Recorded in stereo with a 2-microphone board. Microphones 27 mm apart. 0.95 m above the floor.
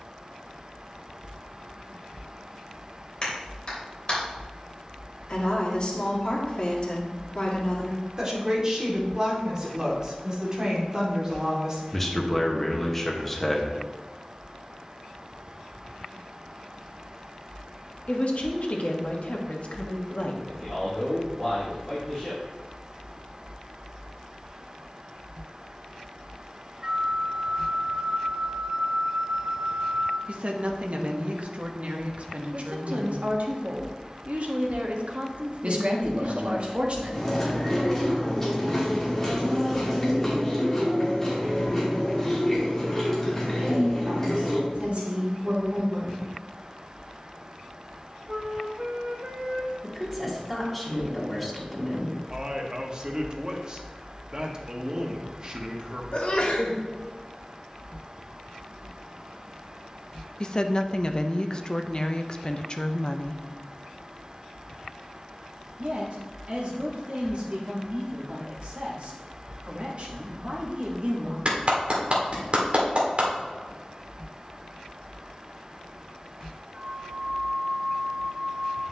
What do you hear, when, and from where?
3.2 s a clap: 35° left (ahead or behind), 3 m
5.3 s a woman speaking: 40° left (ahead or behind), 1.7 m
8.2 s a woman speaking: 25° right (ahead or behind), 2 m
11.9 s a man speaking: 10° left (ahead or behind), 1.1 m
18.1 s a woman speaking: 60° left (ahead or behind), 1.2 m
20.5 s a man speaking: 20° left (ahead or behind), 3 m
26.8 s a flute: 25° right (ahead or behind), 0.6 m
30.3 s a woman speaking: 60° right (ahead or behind), 0.9 m
32.5 s a woman speaking: 65° right (ahead or behind), 1.2 m
35.6 s a man speaking: 50° right (ahead or behind), 1.4 m
37.1 s chewing: 15° left (ahead or behind), 2.5 m
43.6 s a woman speaking: 50° right (ahead or behind), 2.5 m
48.3 s a flute: 35° right (ahead or behind), 1.1 m
49.8 s a woman speaking: 5° left (ahead or behind), 1.8 m
52.3 s a man speaking: 35° right (ahead or behind), 1.2 m
56.1 s a sneeze: 55° left (ahead or behind), 1.8 m
60.4 s a woman speaking: 30° left (ahead or behind), 0.5 m
65.8 s a man speaking: 50° right (ahead or behind), 2 m
71.5 s a clap: 50° right (ahead or behind), 1.8 m
76.7 s a flute: 70° right (ahead or behind), 3 m